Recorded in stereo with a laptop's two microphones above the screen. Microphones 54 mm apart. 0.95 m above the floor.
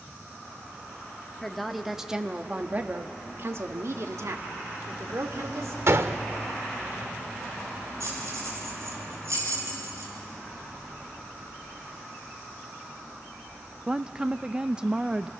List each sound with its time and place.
1.4 s a woman speaking: 5° left (ahead or behind), 1.8 m; by 5.8 s 85° right, 3 m
5.9 s a gunshot: 60° right (ahead or behind), 0.9 m
8.0 s keys jangling: 60° right (ahead or behind), 6.5 m
13.9 s a woman speaking: 15° right (ahead or behind), 0.5 m